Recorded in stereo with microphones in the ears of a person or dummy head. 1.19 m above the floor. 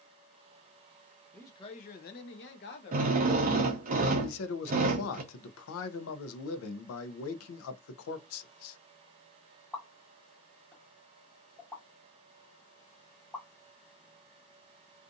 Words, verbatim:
He's crazier than any Yank I've ever seen. He said it was a plot to deprive him of his living by waking up the corpses.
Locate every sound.
1.3 s a man speaking: 10° left (ahead or behind), 0.5 m; by 3.8 s 50° left (ahead or behind), 1.5 m
2.9 s a drill: 40° right (ahead or behind), 0.5 m
4.2 s a man speaking: 85° left, 0.6 m
9.7 s a pop: 5° left (ahead or behind), 0.9 m